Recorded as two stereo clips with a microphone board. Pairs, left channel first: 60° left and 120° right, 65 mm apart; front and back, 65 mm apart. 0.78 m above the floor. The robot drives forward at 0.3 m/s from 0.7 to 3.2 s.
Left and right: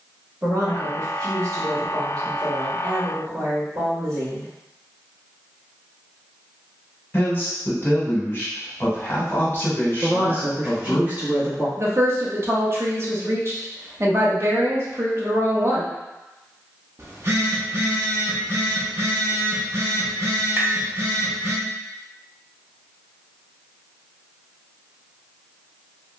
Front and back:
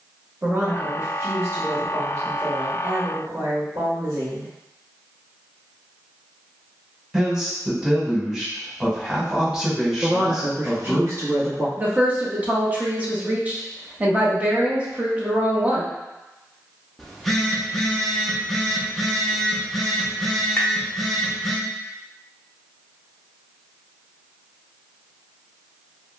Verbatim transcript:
Veronica refused to wear the box on photo as it required balmazine. Hence the deluge of half-observations Veronica refused to wear the box. The first of the tall trees was reached, and by the bearings proved the wrong one.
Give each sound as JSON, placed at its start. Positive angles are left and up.
{"t": 0.4, "sound": "a woman speaking", "azimuth_deg": -140, "distance_m": 1.4}
{"t": 7.1, "sound": "a man speaking", "azimuth_deg": 100, "distance_m": 1.2}
{"t": 10.0, "sound": "a woman speaking", "azimuth_deg": -170, "distance_m": 1.2}
{"t": 11.8, "sound": "a woman speaking", "azimuth_deg": -125, "distance_m": 0.8}
{"t": 17.0, "sound": "a phone buzzing", "azimuth_deg": -85, "distance_m": 0.7}
{"t": 20.6, "sound": "tapping", "azimuth_deg": -70, "distance_m": 0.7}